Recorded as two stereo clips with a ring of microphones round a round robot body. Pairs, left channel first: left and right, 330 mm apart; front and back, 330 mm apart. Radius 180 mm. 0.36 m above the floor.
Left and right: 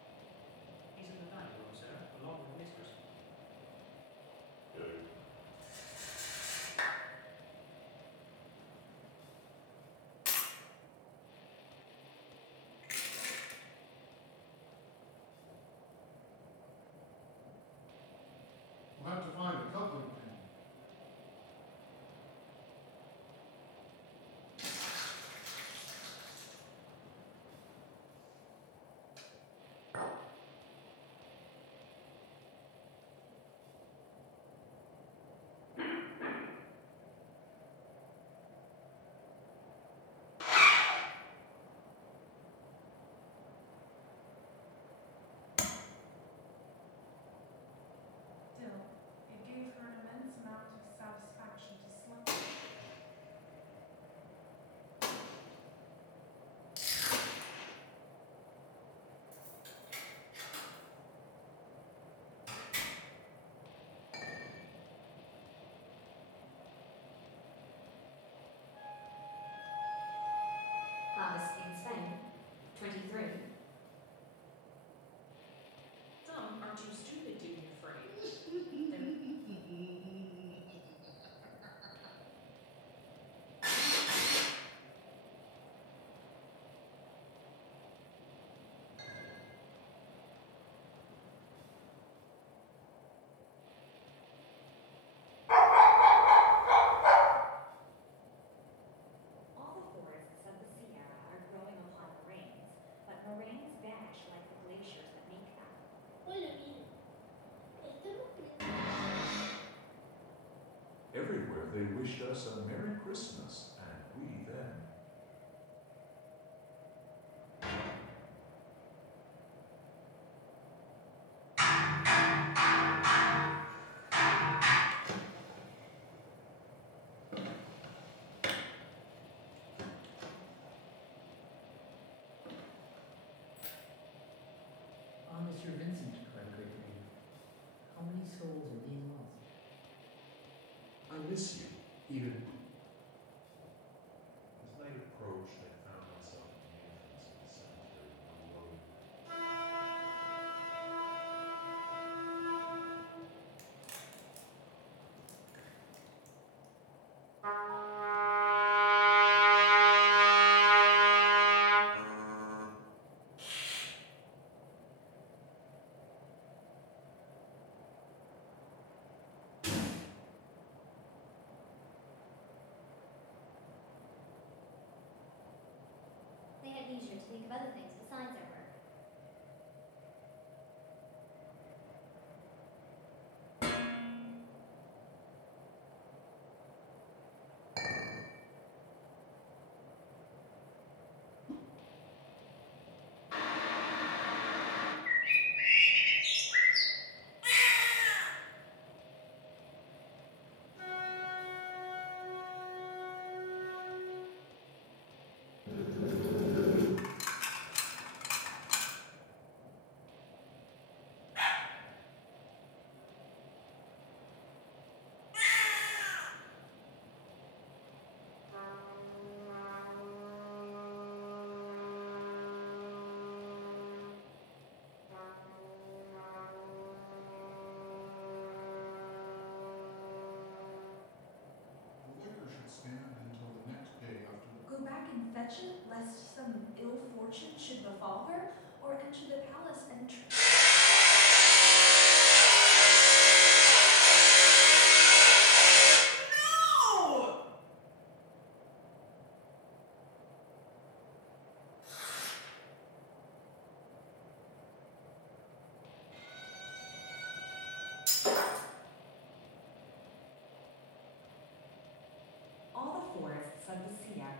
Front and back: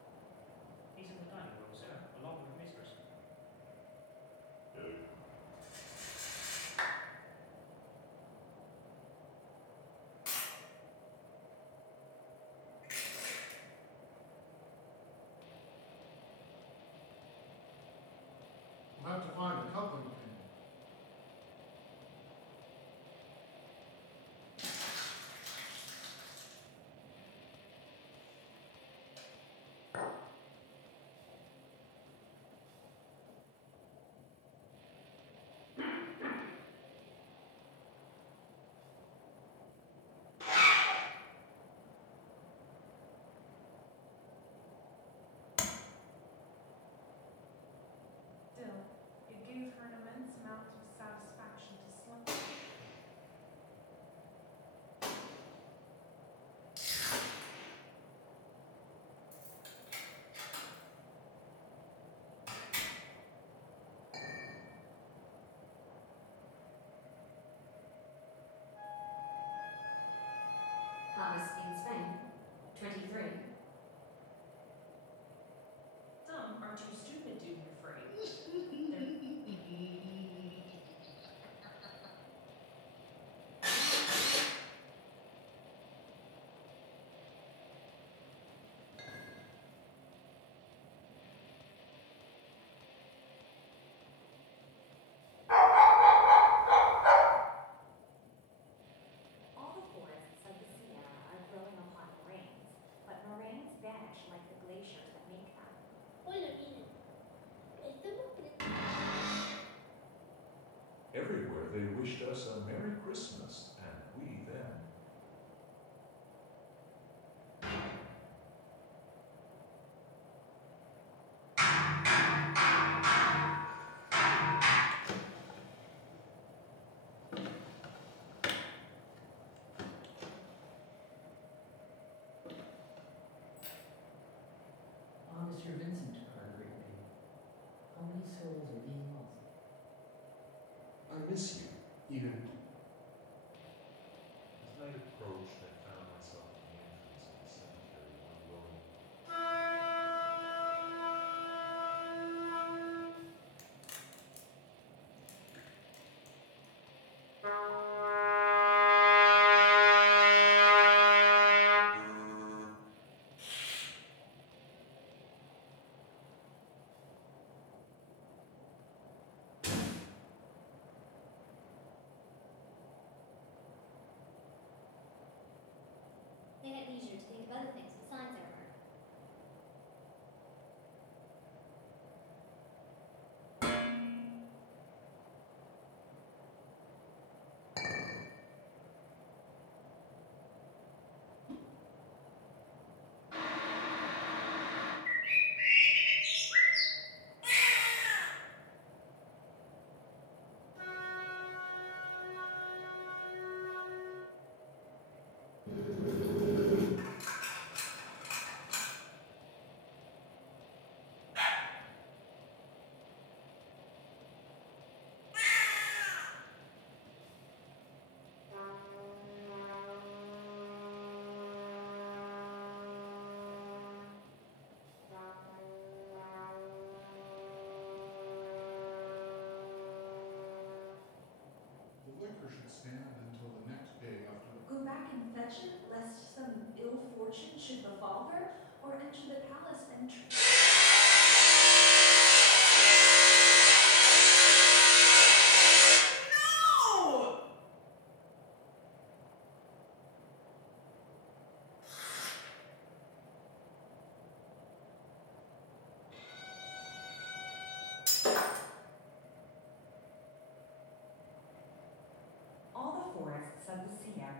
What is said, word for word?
He's in the dining room, sir, along with mistress. Good. We'll have to find a couple of things. It gave her an immense amount of satisfaction to slumber. Thomas in Spain, twenty-three. Some are too stupid to be afraid. All the forests of the Sierra are growing upon moraines, but moraines vanish like the glaciers that make them. Hola, mira. Everywhere they wished us a Merry Christmas, and we them. Ah, Mister Vincent, cried Gregory. How many souls are being lost? I miss you, Eden. As night approached, I found myself at the entrance of the cemetery alone. They had leisure to think of other things besides their work. Stand until the next day after the... Go back and fetch it, lest some ill fortune should befall her, or enter the palace and... Tr no! All the forests of the Sierra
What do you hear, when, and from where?
1.0 s a man speaking: 85° left, 1.4 m
4.7 s a rattle: 95° left, 1.5 m
6.8 s a clap: 150° left, 0.9 m
10.2 s a dropped coin: 80° left, 0.6 m
12.8 s crushing: 70° left, 0.6 m
19.0 s a man speaking: 155° left, 1.7 m
24.6 s crumpling: 110° right, 2.0 m
29.9 s a clink: 55° right, 0.6 m
35.8 s a cough: 110° left, 1.2 m
40.4 s a zipper: 100° left, 0.9 m
45.6 s tapping: 40° left, 0.5 m
48.5 s a woman speaking: 100° right, 1.3 m
52.3 s a gunshot: 90° left, 0.6 m
56.8 s crushing: 90° left, 1.0 m
59.3 s keys jangling: 160° right, 1.5 m
64.1 s a clink: 110° left, 1.1 m
68.7 s a flute: 130° left, 1.5 m
71.1 s a woman speaking: 135° left, 1.3 m
76.2 s a woman speaking: 95° left, 1.6 m
78.0 s laughter: 90° right, 1.2 m
83.6 s a drill: 110° right, 2.0 m
89.0 s a clink: 95° right, 1.6 m
95.5 s a dog barking: 95° left, 1.6 m
99.6 s a woman speaking: 110° right, 0.8 m
106.2 s a child speaking: 95° right, 1.1 m
108.6 s a cupboard door: 165° right, 0.7 m
111.1 s a man speaking: 145° left, 0.8 m
117.6 s dishes clattering: 120° left, 1.6 m
121.6 s hammering: 155° right, 1.9 m
124.9 s a drawer: 35° right, 0.6 m
130.0 s a drawer: 115° right, 0.6 m
133.6 s keys jangling: 50° left, 0.7 m
135.3 s a man speaking: 115° left, 1.6 m
141.1 s a man speaking: 155° left, 0.8 m
142.4 s a whoosh: 130° right, 1.3 m
144.6 s a man speaking: 115° right, 0.9 m
149.2 s a flute: 45° right, 1.0 m
153.6 s a crack: 75° right, 0.8 m
157.4 s a trumpet: 115° right, 0.9 m
161.9 s typing on a keyboard: 120° right, 0.6 m
163.4 s a hiss: 5° right, 1.4 m
169.6 s a door slam: 135° right, 1.3 m
176.6 s a woman speaking: 165° right, 0.8 m
183.6 s dishes clattering: 160° left, 1.5 m
187.8 s a clink: 70° right, 0.8 m
191.5 s a whoosh: 165° left, 0.9 m
193.3 s boiling: 105° left, 0.6 m
195.1 s a bird: 95° left, 1.9 m
197.4 s a baby crying: 55° left, 1.0 m
200.8 s a flute: 150° left, 1.1 m
205.7 s boiling: 50° left, 1.3 m
207.0 s a dropped coin: 75° left, 0.5 m
211.3 s a dog barking: 175° left, 1.1 m
215.3 s a baby crying: 20° left, 0.9 m
218.5 s a trumpet: 120° right, 0.7 m
225.1 s a trumpet: 55° left, 2.0 m
232.0 s a man speaking: 90° left, 1.9 m
234.7 s a woman speaking: 110° left, 1.2 m
240.3 s hammering: 125° left, 1.3 m
246.1 s a shout: 45° right, 0.9 m
251.8 s tearing paper: 25° left, 1.2 m
256.1 s a violin: 85° right, 0.7 m
258.1 s breaking glass: 135° right, 1.8 m
262.7 s a woman speaking: 90° left, 1.2 m